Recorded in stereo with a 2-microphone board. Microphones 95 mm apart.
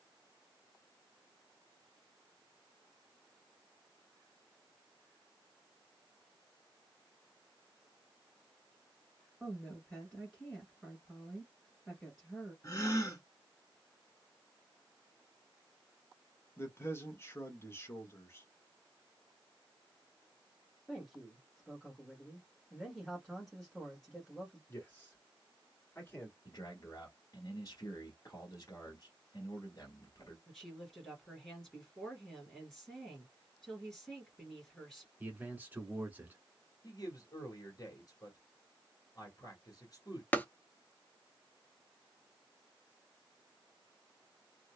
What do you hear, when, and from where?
9.4 s a woman speaking: 5° left (ahead or behind), 1.4 m
12.6 s a gasp: 35° left (ahead or behind), 2.0 m
16.6 s a man speaking: 30° left (ahead or behind), 1.1 m
20.9 s a man speaking: 5° left (ahead or behind), 1.4 m
24.7 s a man speaking: 25° left (ahead or behind), 1.7 m
26.4 s a man speaking: 40° left (ahead or behind), 1.5 m
30.5 s a woman speaking: 5° left (ahead or behind), 1.8 m
35.2 s a man speaking: 20° right (ahead or behind), 1.1 m
36.8 s a man speaking: 45° left (ahead or behind), 1.6 m
40.3 s tapping: 20° left (ahead or behind), 0.6 m